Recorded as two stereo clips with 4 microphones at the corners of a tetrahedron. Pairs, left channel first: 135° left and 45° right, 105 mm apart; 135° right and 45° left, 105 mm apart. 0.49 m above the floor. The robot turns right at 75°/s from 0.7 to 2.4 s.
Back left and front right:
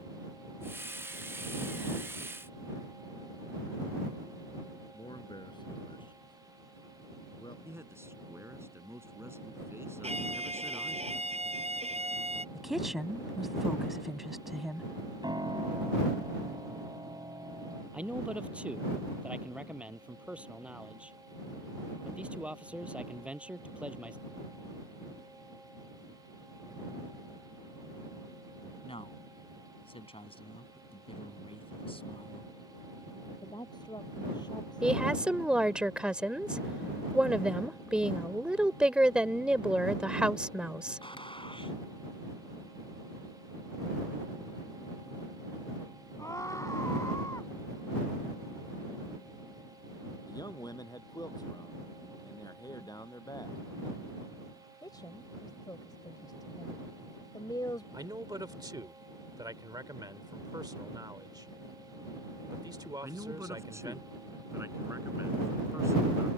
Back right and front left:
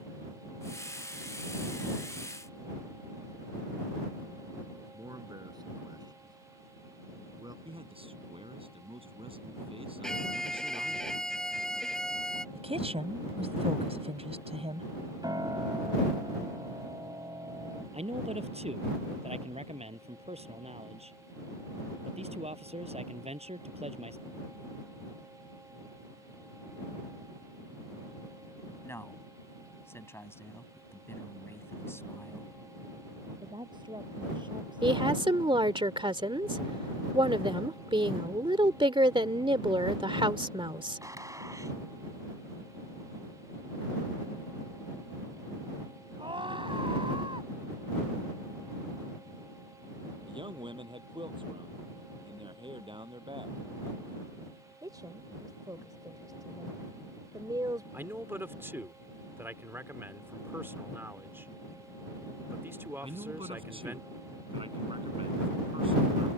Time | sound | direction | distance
4.9 | a man speaking | 95° left | ?
7.7 | a man speaking | 20° left | ?
10.0 | a violin | 50° right | ?
12.6 | a woman speaking | 45° left | ?
15.2 | a piano | straight ahead | ?
17.9 | a man speaking | 35° left | ?
28.8 | a man speaking | 160° left | ?
33.4 | a woman speaking | 90° left | ?
34.8 | a woman speaking | 35° left | ?
41.0 | a gunshot | 105° left | ?
46.2 | a scream | 80° left | ?
50.2 | a man speaking | 85° left | ?
54.8 | a woman speaking | 90° left | ?
57.9 | a man speaking | 15° right | ?
63.0 | a man speaking | 15° left | ?